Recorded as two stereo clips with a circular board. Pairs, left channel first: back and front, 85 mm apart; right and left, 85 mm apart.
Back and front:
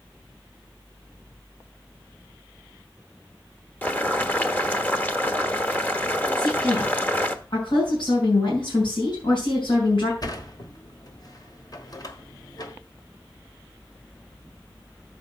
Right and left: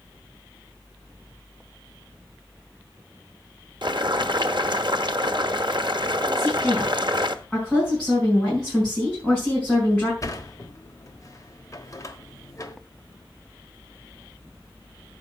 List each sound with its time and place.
3.8 s boiling: 115° left, 1.2 m
6.3 s a woman speaking: 175° right, 5.5 m
10.2 s a sliding door: 140° right, 1.3 m